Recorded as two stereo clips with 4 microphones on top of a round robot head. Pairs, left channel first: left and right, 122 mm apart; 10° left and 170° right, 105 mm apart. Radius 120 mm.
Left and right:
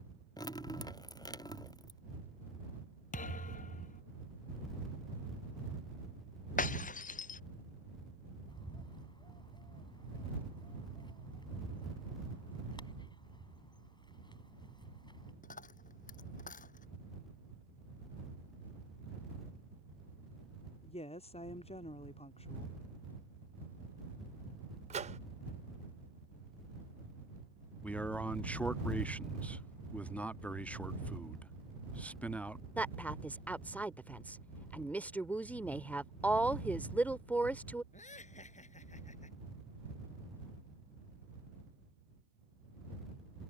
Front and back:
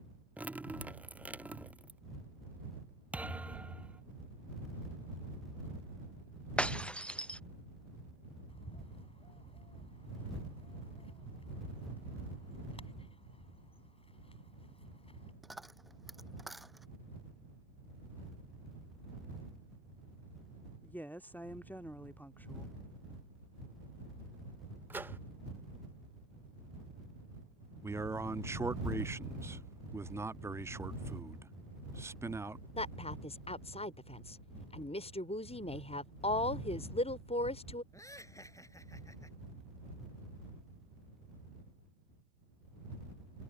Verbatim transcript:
Yes, I am generally punctual. We are on short rations, with not very short food. Spin out. That path is outside the fence, and Mister Woozy may have all his little forest to...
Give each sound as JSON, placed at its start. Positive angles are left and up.
{"t": 0.4, "sound": "dripping", "azimuth_deg": 120}
{"t": 3.1, "sound": "a thud", "azimuth_deg": 110}
{"t": 6.6, "sound": "breaking glass", "azimuth_deg": 90}
{"t": 8.5, "sound": "a bird", "azimuth_deg": 40}
{"t": 15.4, "sound": "a dropped coin", "azimuth_deg": 100}
{"t": 20.8, "sound": "a woman speaking", "azimuth_deg": 80}
{"t": 24.9, "sound": "a microwave", "azimuth_deg": -100}
{"t": 27.8, "sound": "a man speaking", "azimuth_deg": 155}
{"t": 32.8, "sound": "a woman speaking", "azimuth_deg": 15}
{"t": 37.9, "sound": "laughter", "azimuth_deg": 70}